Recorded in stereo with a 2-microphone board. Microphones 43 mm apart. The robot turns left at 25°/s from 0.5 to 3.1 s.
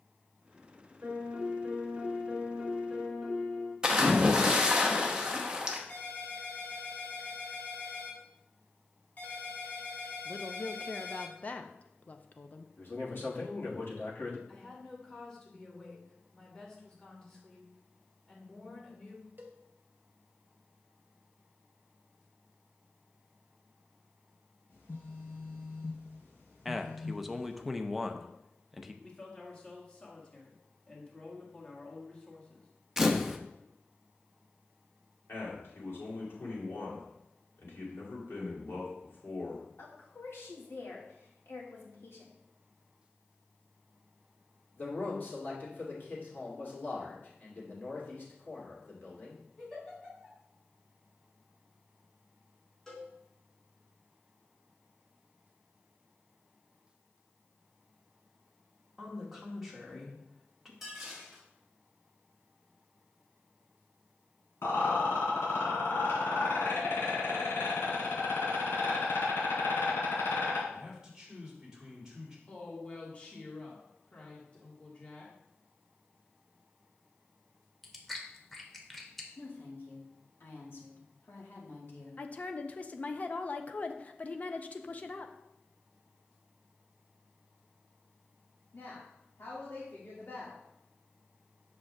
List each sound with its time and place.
1.0 s a piano: 130° right, 2 m; by 3.7 s 175° left, 2 m
3.8 s a splash: 20° right (ahead or behind), 0.9 m
5.9 s a ringtone: 40° left (ahead or behind), 2.5 m
10.2 s a woman speaking: 35° left (ahead or behind), 0.5 m
12.8 s a man speaking: 55° left (ahead or behind), 1.6 m
14.5 s a woman speaking: 15° left (ahead or behind), 2 m
19.4 s a cowbell: 55° right (ahead or behind), 0.7 m
24.7 s a phone buzzing: 65° left (ahead or behind), 3 m
26.6 s a man speaking: 5° right (ahead or behind), 0.5 m
29.0 s a man speaking: 20° left (ahead or behind), 1.6 m
33.0 s a camera shutter: 10° right (ahead or behind), 0.6 m
35.3 s a man speaking: 60° left (ahead or behind), 3 m
39.8 s a woman speaking: 70° left (ahead or behind), 1.9 m
44.8 s a man speaking: 45° left (ahead or behind), 2.5 m
49.6 s a giggle: 15° left (ahead or behind), 4 m
52.9 s a cowbell: 15° left (ahead or behind), 3 m
59.0 s a woman speaking: 5° right (ahead or behind), 1.9 m
60.8 s dishes clattering: 5° right (ahead or behind), 2.5 m
64.6 s a rattle: 75° left (ahead or behind), 3 m
70.7 s a man speaking: 15° right (ahead or behind), 3 m
72.5 s a woman speaking: 30° left (ahead or behind), 1.6 m
77.8 s chewing: 5° left (ahead or behind), 1.0 m
79.4 s a woman speaking: 55° left (ahead or behind), 1.6 m
82.2 s a woman speaking: 30° left (ahead or behind), 0.5 m
88.7 s a woman speaking: 65° left (ahead or behind), 2 m